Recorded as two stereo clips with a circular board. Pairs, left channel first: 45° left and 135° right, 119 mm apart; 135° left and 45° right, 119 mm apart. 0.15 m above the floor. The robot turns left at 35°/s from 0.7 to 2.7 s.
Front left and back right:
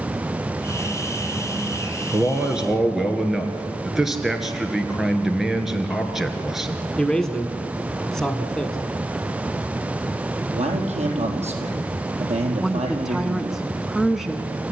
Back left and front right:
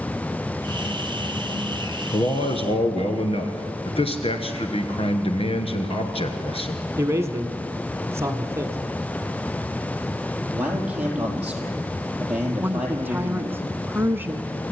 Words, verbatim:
The law is all well enough, but this dastardly crime demands an object lesson. He raised him. Soccer. Why was Amos abandoned? One of the tyrants, Persia.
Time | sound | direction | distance
2.1 | a man speaking | 160° left | 2.5 m
7.0 | a man speaking | 35° right | 1.5 m
10.5 | a man speaking | 125° right | 4.5 m
12.6 | a woman speaking | 55° right | 1.1 m